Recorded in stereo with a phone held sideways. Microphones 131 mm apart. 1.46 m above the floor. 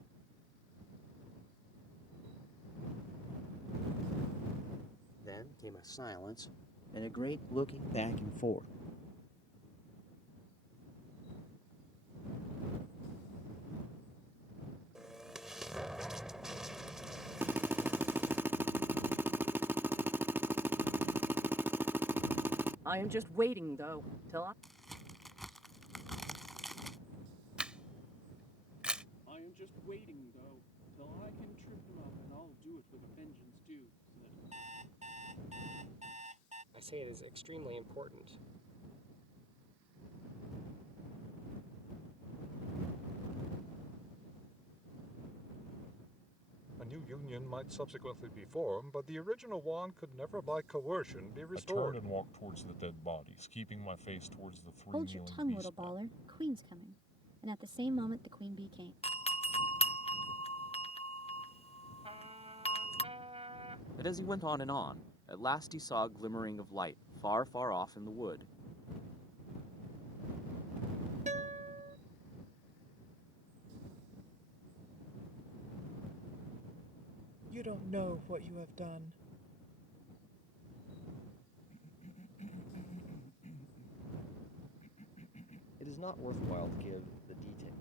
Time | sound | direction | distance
5.2 | a man speaking | 30° left (ahead or behind) | ?
14.9 | an explosion | 5° right (ahead or behind) | ?
17.4 | a drill | 15° right (ahead or behind) | ?
22.9 | a woman speaking | 20° right (ahead or behind) | ?
24.6 | a crack | centre (ahead or behind) | ?
27.6 | a camera shutter | 10° right (ahead or behind) | ?
29.3 | a woman speaking | 75° left (ahead or behind) | ?
34.5 | an alarm clock | 65° right (ahead or behind) | ?
36.7 | a man speaking | 50° right (ahead or behind) | ?
46.8 | a man speaking | 5° right (ahead or behind) | ?
51.5 | a man speaking | 60° left (ahead or behind) | ?
54.9 | a woman speaking | 40° right (ahead or behind) | ?
59.0 | a doorbell | 50° left (ahead or behind) | ?
62.0 | a trumpet | 50° right (ahead or behind) | ?
64.0 | a man speaking | 30° left (ahead or behind) | ?
71.3 | a guitar | 65° right (ahead or behind) | ?
77.5 | a woman speaking | 85° right | ?
81.7 | a cough | 60° left (ahead or behind) | ?
85.8 | a man speaking | 65° left (ahead or behind) | ?